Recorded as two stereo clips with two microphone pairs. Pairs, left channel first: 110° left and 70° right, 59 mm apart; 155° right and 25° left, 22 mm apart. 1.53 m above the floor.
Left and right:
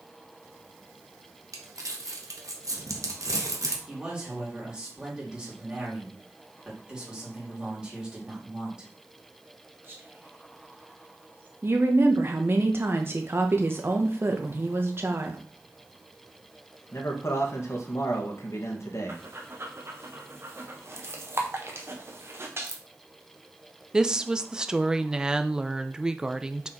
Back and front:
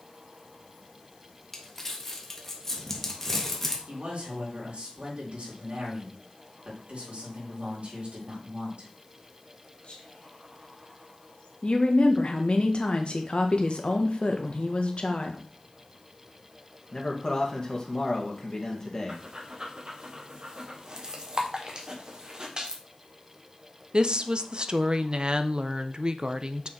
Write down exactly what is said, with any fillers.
He was, however, a splendid disciplinarian, but this was something the volunteers did not want. You remember how many times he copied his own foot when he was a child. Never put off until tomorrow what can be done today. This was the story Nan learned regarding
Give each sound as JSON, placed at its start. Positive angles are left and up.
{"t": 1.5, "sound": "crumpling", "azimuth_deg": -80, "distance_m": 1.3}
{"t": 3.9, "sound": "a man speaking", "azimuth_deg": 0, "distance_m": 3.0}
{"t": 9.8, "sound": "whispering", "azimuth_deg": -125, "distance_m": 2.5}
{"t": 11.6, "sound": "a woman speaking", "azimuth_deg": -120, "distance_m": 1.3}
{"t": 16.9, "sound": "a man speaking", "azimuth_deg": 145, "distance_m": 1.7}
{"t": 19.1, "sound": "breathing", "azimuth_deg": -30, "distance_m": 1.3}
{"t": 23.9, "sound": "a woman speaking", "azimuth_deg": 0, "distance_m": 0.6}